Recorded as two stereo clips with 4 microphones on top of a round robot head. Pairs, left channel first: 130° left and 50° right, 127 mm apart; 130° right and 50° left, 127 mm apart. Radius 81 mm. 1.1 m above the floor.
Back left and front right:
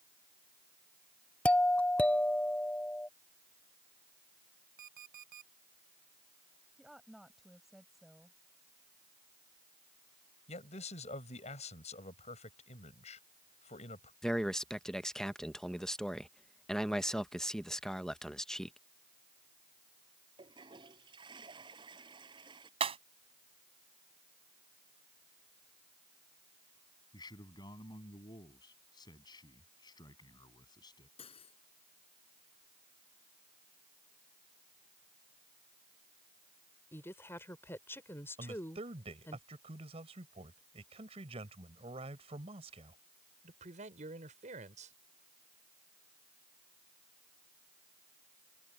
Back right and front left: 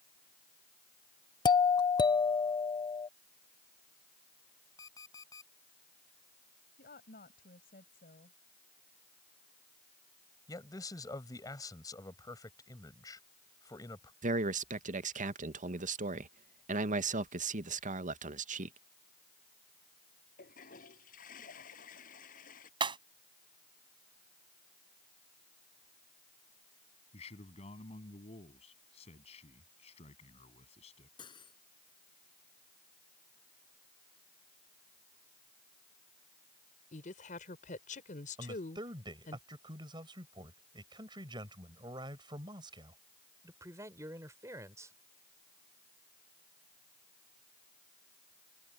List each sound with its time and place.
1.4 s a doorbell: 155° right
4.8 s an alarm clock: 65° right
6.8 s a woman speaking: 140° right
10.5 s a man speaking: 165° left
14.2 s a man speaking: 40° left
20.4 s a toilet flushing: 110° right
22.8 s breaking glass: 5° right
27.1 s a man speaking: 170° right
31.2 s cutlery clinking: 175° left
36.9 s a woman speaking: 160° right
38.4 s a man speaking: 5° right
43.4 s a man speaking: 15° right